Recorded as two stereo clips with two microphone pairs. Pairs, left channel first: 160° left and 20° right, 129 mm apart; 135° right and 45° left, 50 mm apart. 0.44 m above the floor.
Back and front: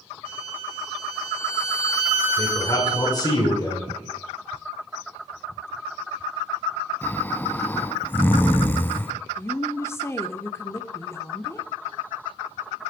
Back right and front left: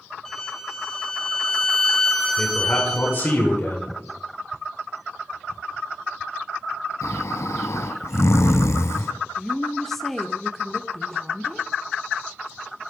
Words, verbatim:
may perhaps not see you again. You say that you can look beyond it?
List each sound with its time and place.
0.2 s a violin: 60° right, 3 m
2.4 s a man speaking: 155° right, 1.7 m
7.0 s snoring: 125° right, 0.6 m
9.4 s a woman speaking: 150° left, 0.7 m